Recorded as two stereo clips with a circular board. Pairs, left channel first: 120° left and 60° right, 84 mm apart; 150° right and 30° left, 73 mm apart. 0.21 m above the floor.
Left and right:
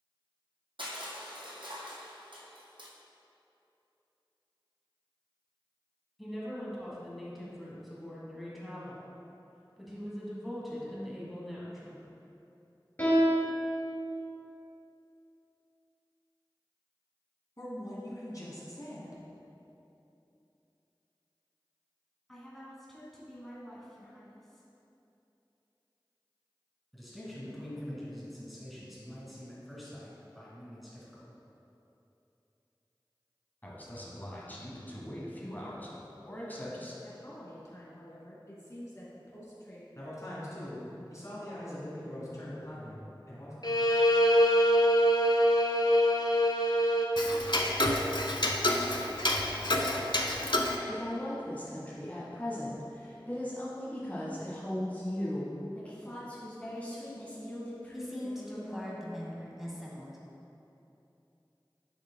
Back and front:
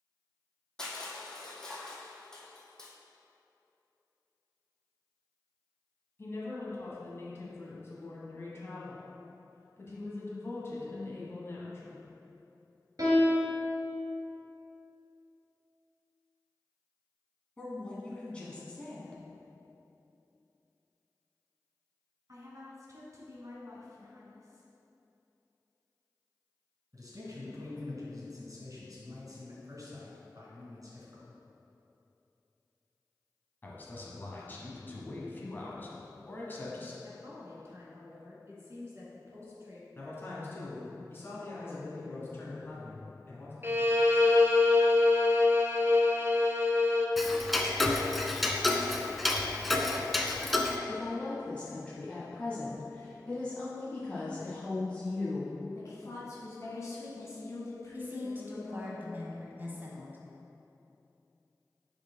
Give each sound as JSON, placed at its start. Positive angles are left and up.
{"t": 0.8, "sound": "crushing", "azimuth_deg": -70, "distance_m": 1.2}
{"t": 6.2, "sound": "a woman speaking", "azimuth_deg": -150, "distance_m": 1.5}
{"t": 13.0, "sound": "a piano", "azimuth_deg": 55, "distance_m": 2.0}
{"t": 17.6, "sound": "a woman speaking", "azimuth_deg": 140, "distance_m": 1.6}
{"t": 22.3, "sound": "a woman speaking", "azimuth_deg": 35, "distance_m": 1.6}
{"t": 26.9, "sound": "a man speaking", "azimuth_deg": 30, "distance_m": 1.9}
{"t": 33.6, "sound": "a man speaking", "azimuth_deg": 170, "distance_m": 1.2}
{"t": 37.0, "sound": "a woman speaking", "azimuth_deg": 75, "distance_m": 2.0}
{"t": 40.0, "sound": "a man speaking", "azimuth_deg": 160, "distance_m": 2.5}
{"t": 43.6, "sound": "a violin", "azimuth_deg": 85, "distance_m": 0.7}
{"t": 47.2, "sound": "ticking", "azimuth_deg": 120, "distance_m": 0.5}
{"t": 50.9, "sound": "a woman speaking", "azimuth_deg": 165, "distance_m": 1.0}
{"t": 55.8, "sound": "a woman speaking", "azimuth_deg": -170, "distance_m": 1.6}
{"t": 57.9, "sound": "a woman speaking", "azimuth_deg": 20, "distance_m": 1.1}